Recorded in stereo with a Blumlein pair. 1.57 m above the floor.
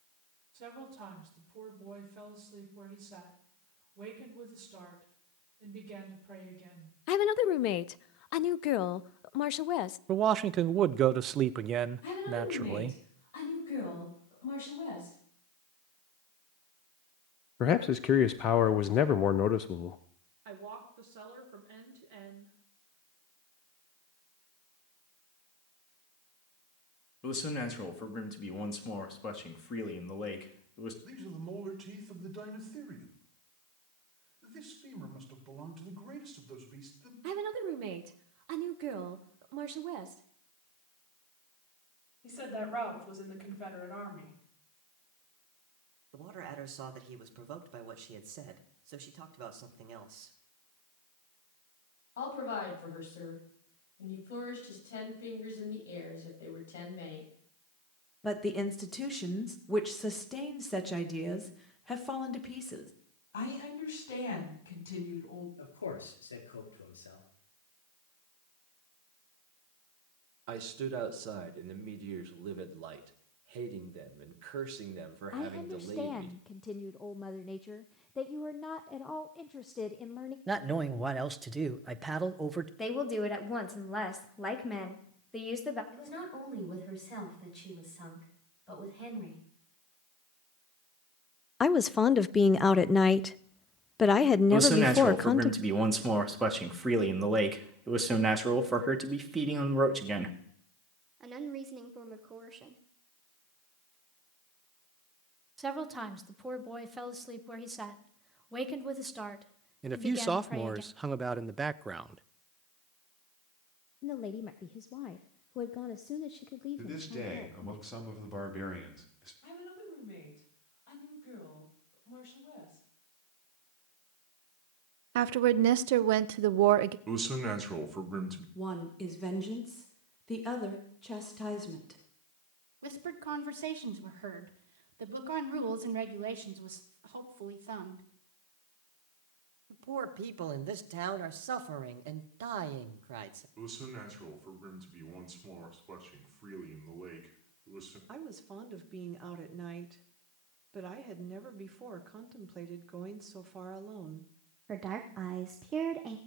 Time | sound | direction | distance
0.5 | a woman speaking | 35° right | 5 m
7.1 | a woman speaking | 40° left | 0.5 m
10.1 | a man speaking | 30° right | 0.7 m
12.0 | a woman speaking | 50° left | 9.5 m
17.6 | a man speaking | 35° left | 0.6 m
20.4 | a woman speaking | 55° right | 1.8 m
27.2 | a man speaking | 30° left | 2.5 m
31.0 | a man speaking | 20° right | 6 m
37.2 | a woman speaking | 45° right | 1.2 m
42.2 | a woman speaking | 10° left | 8 m
46.1 | a man speaking | 45° right | 2.0 m
52.2 | a woman speaking | 55° left | 7.5 m
58.2 | a woman speaking | 5° left | 2 m
63.3 | a woman speaking | 50° left | 8.5 m
65.6 | a man speaking | 70° left | 3.5 m
70.5 | a man speaking | 50° right | 1.8 m
75.3 | a woman speaking | 15° left | 0.6 m
80.5 | a man speaking | 10° right | 1.1 m
82.8 | a woman speaking | 5° left | 2 m
85.9 | a woman speaking | 20° left | 9 m
91.6 | a woman speaking | 15° left | 0.5 m
94.5 | a man speaking | 10° right | 2 m
101.2 | a woman speaking | 20° right | 1.1 m
105.6 | a woman speaking | 10° right | 1.5 m
109.8 | a man speaking | 15° right | 0.5 m
114.0 | a woman speaking | 30° left | 0.8 m
116.8 | a man speaking | 5° left | 3.5 m
119.4 | a woman speaking | 35° left | 9.5 m
125.2 | a woman speaking | 50° right | 0.5 m
127.1 | a man speaking | 15° right | 2.5 m
128.6 | a woman speaking | 5° left | 2.5 m
132.8 | a woman speaking | 65° right | 1.8 m
139.7 | a man speaking | 55° right | 1.0 m
143.6 | a man speaking | 20° right | 4.5 m
148.1 | a woman speaking | 25° right | 2 m
154.7 | a woman speaking | 25° right | 1.1 m